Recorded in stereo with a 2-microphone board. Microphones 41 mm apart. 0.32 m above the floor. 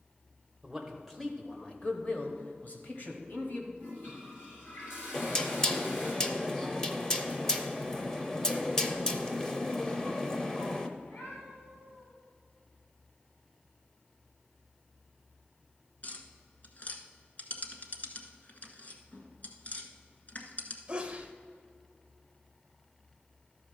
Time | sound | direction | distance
0.6 | a man speaking | 10° right (ahead or behind) | 0.9 m
3.8 | a toilet flushing | 65° left (ahead or behind) | 3.5 m
5.1 | knocking | 15° left (ahead or behind) | 0.7 m
11.0 | a cat meowing | 75° left (ahead or behind) | 3.5 m
16.0 | tapping | 45° left (ahead or behind) | 1.1 m
20.9 | a sneeze | 30° right (ahead or behind) | 0.9 m